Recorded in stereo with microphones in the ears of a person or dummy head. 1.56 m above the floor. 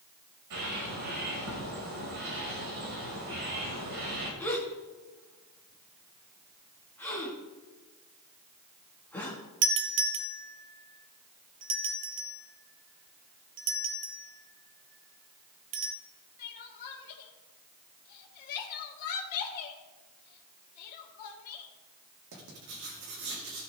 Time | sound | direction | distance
0.5 | a bird | 55° right (ahead or behind) | 2 m
4.4 | a gasp | 10° left (ahead or behind) | 2.5 m
9.6 | a doorbell | 35° right (ahead or behind) | 0.6 m
16.4 | crying | 45° left (ahead or behind) | 1.9 m
22.3 | writing | 65° right (ahead or behind) | 2.5 m